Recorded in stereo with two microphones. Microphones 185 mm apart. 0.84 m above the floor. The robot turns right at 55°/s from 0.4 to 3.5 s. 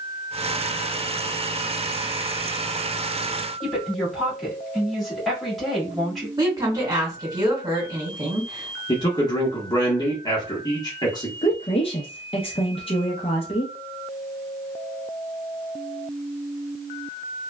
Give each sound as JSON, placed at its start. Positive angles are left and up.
{"t": 3.6, "sound": "a woman speaking", "side_deg": 0, "distance_m": 1.8}
{"t": 6.4, "sound": "a woman speaking", "side_deg": -20, "distance_m": 1.6}
{"t": 8.9, "sound": "a man speaking", "side_deg": 20, "distance_m": 0.9}
{"t": 11.4, "sound": "a woman speaking", "side_deg": 30, "distance_m": 0.6}